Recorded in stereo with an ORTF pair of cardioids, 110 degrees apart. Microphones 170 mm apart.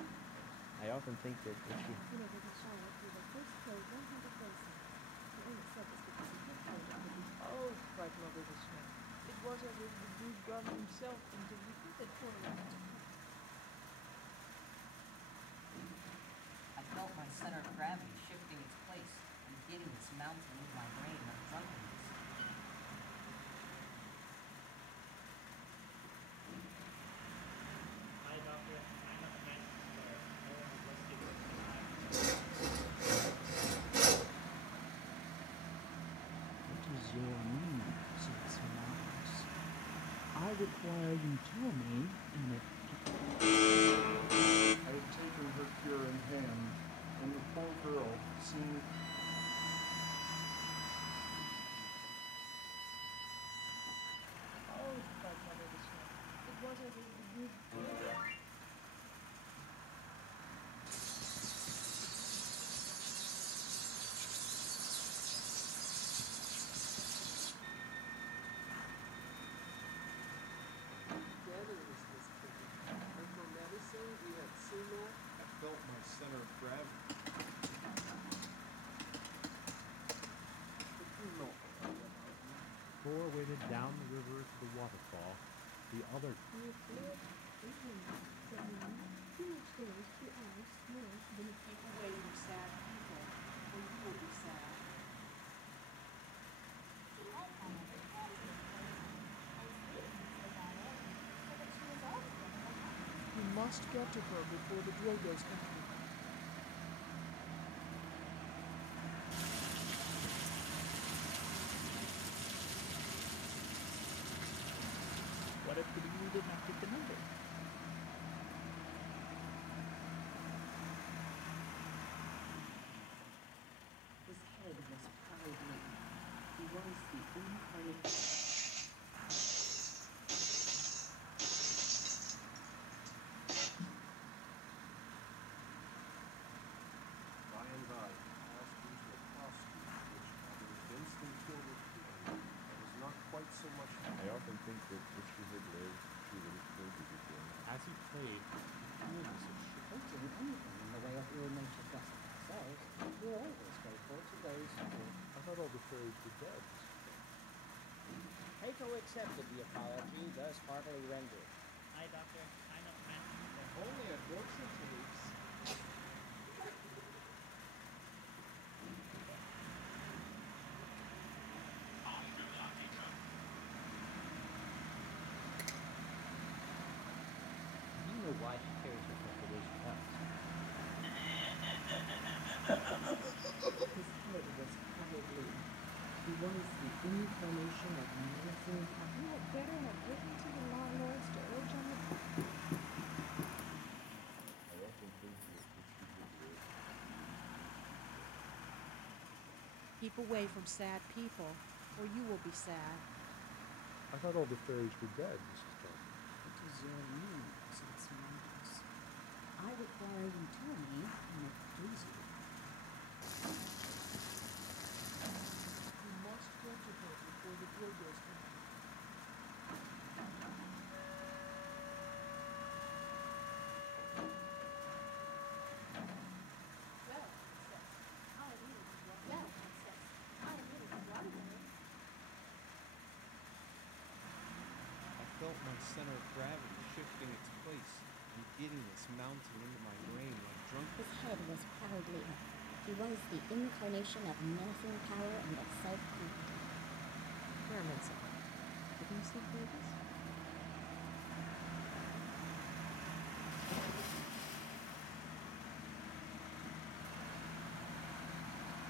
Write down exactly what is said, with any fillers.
I often think that if you... Oh, cried Mother De Smet. It was as if the dude got himself into the heated tournament. I felt my center of gravity shifting its place and giddiness mounting into my brain like drunkenness. Hi, Doctor. I'm not a nice sir. No one was given time. What is your name, six Mouse? I require you tell me, and if... I had taken her cure in hand, and the poor girl seemed... Oh, cried Mother De Smet. It was as if the good... I felt my center of gravity. Four waded down the river to the waterfall. The other... Keep away your sad people, or you will be sad. We must get to her before the Drogos come. What if the you did not get the number? His head was proudly. He was the incarnate. So much. I often think that if she had lived, she would have killed it again. As he played, he knew this was true. They do anything in the way of ill-natured gossip themselves. We're always grateful to those who do. I thought all the fairies were dead. Cato accepted the apology, thus heartily rendered. Hi, Doctor. I know I'm only a books and tapes. Why she carries herself the way she does. His head was probably... He was the incarnation of menacing... You had better have written to the law lords to urge on the... I often think that if she would live... Keep away from sad people, or you will be sad. I thought all the fairies were dead, Missus Johnson. What is your name, Six Mouse? I require you tell me, and it please you. You must get to her before the Drogos come. Well, Princess, I really want well, Princess, I really want to. I felt my center of gravity shifting its place, and giddiness mounting into my brain like drunkenness. His head was proudly up. He was the incarnation of menacing power and of self-confidence. Pyramids. Did you see babies?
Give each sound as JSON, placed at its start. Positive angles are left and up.
{"t": 0.8, "sound": "a man speaking", "azimuth_deg": 5, "distance_m": 1.0}
{"t": 2.1, "sound": "a woman speaking", "azimuth_deg": -60, "distance_m": 0.7}
{"t": 7.4, "sound": "a woman speaking", "azimuth_deg": -5, "distance_m": 1.6}
{"t": 11.8, "sound": "a woman speaking", "azimuth_deg": 65, "distance_m": 1.3}
{"t": 16.8, "sound": "a man speaking", "azimuth_deg": -10, "distance_m": 5.0}
{"t": 22.4, "sound": "a piano", "azimuth_deg": -50, "distance_m": 3.0}
{"t": 28.2, "sound": "a man speaking", "azimuth_deg": -40, "distance_m": 3.5}
{"t": 31.2, "sound": "sawing", "azimuth_deg": -55, "distance_m": 3.5}
{"t": 36.7, "sound": "a woman speaking", "azimuth_deg": 5, "distance_m": 0.7}
{"t": 43.1, "sound": "an alarm", "azimuth_deg": 45, "distance_m": 1.0}
{"t": 44.9, "sound": "a man speaking", "azimuth_deg": -25, "distance_m": 3.0}
{"t": 48.9, "sound": "a violin", "azimuth_deg": -35, "distance_m": 3.0}
{"t": 54.7, "sound": "a woman speaking", "azimuth_deg": 25, "distance_m": 3.0}
{"t": 57.7, "sound": "a piano", "azimuth_deg": 40, "distance_m": 0.6}
{"t": 60.9, "sound": "a bird", "azimuth_deg": -65, "distance_m": 2.0}
{"t": 67.6, "sound": "a violin", "azimuth_deg": -40, "distance_m": 3.5}
{"t": 71.5, "sound": "a woman speaking", "azimuth_deg": -15, "distance_m": 4.5}
{"t": 75.4, "sound": "a man speaking", "azimuth_deg": -65, "distance_m": 2.0}
{"t": 77.1, "sound": "typing on a keyboard", "azimuth_deg": -10, "distance_m": 3.5}
{"t": 81.0, "sound": "a man speaking", "azimuth_deg": -10, "distance_m": 3.0}
{"t": 83.0, "sound": "a man speaking", "azimuth_deg": 65, "distance_m": 0.6}
{"t": 86.5, "sound": "a woman speaking", "azimuth_deg": -20, "distance_m": 2.0}
{"t": 91.7, "sound": "a woman speaking", "azimuth_deg": -10, "distance_m": 4.5}
{"t": 97.1, "sound": "a woman speaking", "azimuth_deg": -10, "distance_m": 5.0}
{"t": 103.3, "sound": "a woman speaking", "azimuth_deg": 60, "distance_m": 0.6}
{"t": 109.3, "sound": "boiling", "azimuth_deg": -40, "distance_m": 3.5}
{"t": 115.6, "sound": "a man speaking", "azimuth_deg": 50, "distance_m": 0.5}
{"t": 124.3, "sound": "a woman speaking", "azimuth_deg": -15, "distance_m": 4.0}
{"t": 128.0, "sound": "breaking glass", "azimuth_deg": -40, "distance_m": 2.5}
{"t": 133.8, "sound": "a snare drum", "azimuth_deg": 40, "distance_m": 1.6}
{"t": 137.5, "sound": "a man speaking", "azimuth_deg": -15, "distance_m": 3.0}
{"t": 144.2, "sound": "a man speaking", "azimuth_deg": 0, "distance_m": 1.3}
{"t": 147.6, "sound": "a man speaking", "azimuth_deg": -25, "distance_m": 1.0}
{"t": 149.9, "sound": "a man speaking", "azimuth_deg": -25, "distance_m": 4.0}
{"t": 155.3, "sound": "a man speaking", "azimuth_deg": 30, "distance_m": 0.8}
{"t": 158.6, "sound": "a man speaking", "azimuth_deg": 20, "distance_m": 0.8}
{"t": 161.9, "sound": "a man speaking", "azimuth_deg": 45, "distance_m": 0.9}
{"t": 163.8, "sound": "a woman speaking", "azimuth_deg": -20, "distance_m": 3.0}
{"t": 165.6, "sound": "laughter", "azimuth_deg": -60, "distance_m": 2.5}
{"t": 172.1, "sound": "whispering", "azimuth_deg": 25, "distance_m": 1.0}
{"t": 175.6, "sound": "a finger snap", "azimuth_deg": -20, "distance_m": 3.5}
{"t": 177.9, "sound": "a man speaking", "azimuth_deg": 10, "distance_m": 1.2}
{"t": 181.0, "sound": "laughter", "azimuth_deg": 5, "distance_m": 3.0}
{"t": 183.9, "sound": "a woman speaking", "azimuth_deg": -40, "distance_m": 3.0}
{"t": 189.2, "sound": "a woman speaking", "azimuth_deg": 40, "distance_m": 0.8}
{"t": 192.1, "sound": "knocking", "azimuth_deg": 25, "distance_m": 0.9}
{"t": 194.7, "sound": "a man speaking", "azimuth_deg": -45, "distance_m": 3.0}
{"t": 200.0, "sound": "a woman speaking", "azimuth_deg": -55, "distance_m": 0.5}
{"t": 204.1, "sound": "a man speaking", "azimuth_deg": 50, "distance_m": 0.6}
{"t": 206.4, "sound": "a woman speaking", "azimuth_deg": 65, "distance_m": 1.0}
{"t": 213.2, "sound": "boiling", "azimuth_deg": 20, "distance_m": 1.0}
{"t": 216.0, "sound": "a woman speaking", "azimuth_deg": -30, "distance_m": 1.7}
{"t": 220.9, "sound": "a flute", "azimuth_deg": 55, "distance_m": 1.3}
{"t": 227.1, "sound": "a woman speaking", "azimuth_deg": -60, "distance_m": 4.0}
{"t": 229.3, "sound": "a woman speaking", "azimuth_deg": -70, "distance_m": 4.5}
{"t": 235.2, "sound": "a man speaking", "azimuth_deg": -45, "distance_m": 0.7}
{"t": 241.0, "sound": "a woman speaking", "azimuth_deg": -25, "distance_m": 1.1}
{"t": 247.7, "sound": "a woman speaking", "azimuth_deg": 15, "distance_m": 0.6}
{"t": 253.5, "sound": "a splash", "azimuth_deg": 50, "distance_m": 1.4}